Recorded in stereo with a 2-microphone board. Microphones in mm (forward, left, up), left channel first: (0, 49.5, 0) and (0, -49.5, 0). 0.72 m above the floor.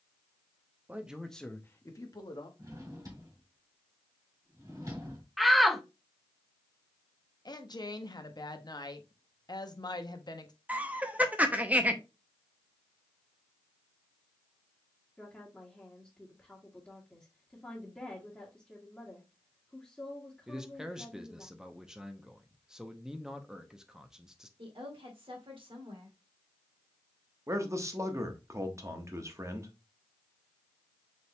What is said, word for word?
By George, sir, if you pull it off. Ow! Aunt Jane had a bad night, as might have been expected. Struck out my hands through the palpable darkness to find the bed without disturbing Mother, whose soul was calmly... It is parish business about which I am going, so it need not irk his conscience to... The oak had suffered somewhere. "Where's the slugger?" called Tom to his friend.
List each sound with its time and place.
0.9 s a man speaking: 20° right (ahead or behind), 0.7 m; by 2.5 s 50° left (ahead or behind), 1.0 m
2.6 s a drawer: 40° right (ahead or behind), 2 m
5.4 s a shout: centre (ahead or behind), 0.6 m
7.5 s a woman speaking: 45° left (ahead or behind), 0.7 m
10.7 s laughter: 15° right (ahead or behind), 0.6 m
15.2 s a woman speaking: 10° left (ahead or behind), 1.1 m
20.5 s a man speaking: 5° right (ahead or behind), 0.6 m
24.6 s a woman speaking: 60° right (ahead or behind), 1.7 m
27.5 s a man speaking: 30° right (ahead or behind), 0.9 m